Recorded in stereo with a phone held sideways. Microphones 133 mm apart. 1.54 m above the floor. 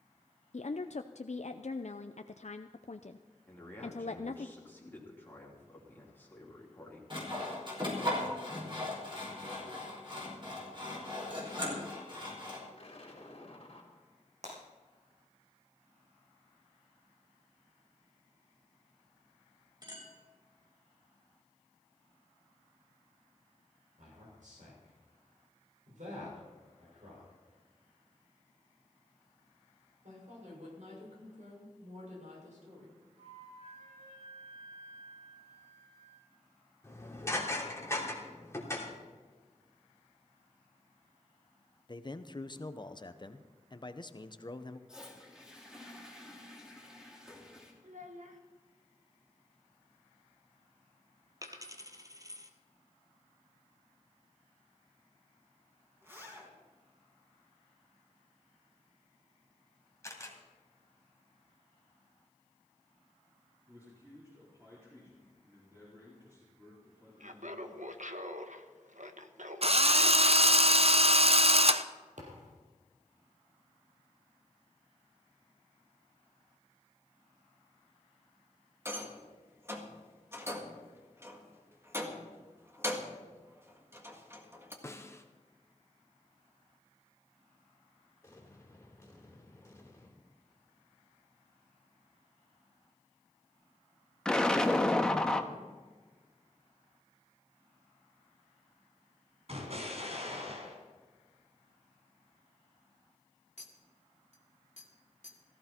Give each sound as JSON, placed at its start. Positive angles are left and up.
{"t": 0.5, "sound": "a woman speaking", "side_deg": 60, "distance_m": 0.5}
{"t": 3.5, "sound": "a man speaking", "side_deg": 15, "distance_m": 3.5}
{"t": 7.1, "sound": "sawing", "side_deg": -40, "distance_m": 5.0}
{"t": 12.8, "sound": "an explosion", "side_deg": 50, "distance_m": 4.0}
{"t": 14.4, "sound": "breaking glass", "side_deg": -60, "distance_m": 5.0}
{"t": 19.8, "sound": "a clink", "side_deg": -35, "distance_m": 6.0}
{"t": 24.0, "sound": "a man speaking", "side_deg": -80, "distance_m": 5.5}
{"t": 30.0, "sound": "a woman speaking", "side_deg": -65, "distance_m": 6.5}
{"t": 33.2, "sound": "a flute", "side_deg": -55, "distance_m": 6.5}
{"t": 36.8, "sound": "dishes clattering", "side_deg": 20, "distance_m": 3.0}
{"t": 41.9, "sound": "a man speaking", "side_deg": 35, "distance_m": 0.8}
{"t": 44.9, "sound": "a toilet flushing", "side_deg": -5, "distance_m": 3.0}
{"t": 47.8, "sound": "a child speaking", "side_deg": -70, "distance_m": 1.6}
{"t": 51.4, "sound": "a dropped coin", "side_deg": -25, "distance_m": 1.7}
{"t": 56.0, "sound": "a zipper", "side_deg": -15, "distance_m": 4.5}
{"t": 60.0, "sound": "a camera shutter", "side_deg": 25, "distance_m": 2.5}
{"t": 63.7, "sound": "a man speaking", "side_deg": -20, "distance_m": 4.0}
{"t": 67.2, "sound": "laughter", "side_deg": -70, "distance_m": 1.3}
{"t": 69.6, "sound": "a drill", "side_deg": -50, "distance_m": 0.6}
{"t": 72.2, "sound": "a thud", "side_deg": -70, "distance_m": 4.5}
{"t": 78.8, "sound": "a rattle", "side_deg": -20, "distance_m": 1.8}
{"t": 84.8, "sound": "a snare drum", "side_deg": 20, "distance_m": 1.1}
{"t": 88.2, "sound": "an explosion", "side_deg": 20, "distance_m": 3.0}
{"t": 94.2, "sound": "an explosion", "side_deg": 5, "distance_m": 0.9}
{"t": 99.5, "sound": "an explosion", "side_deg": -55, "distance_m": 3.0}
{"t": 103.6, "sound": "a clink", "side_deg": 65, "distance_m": 2.0}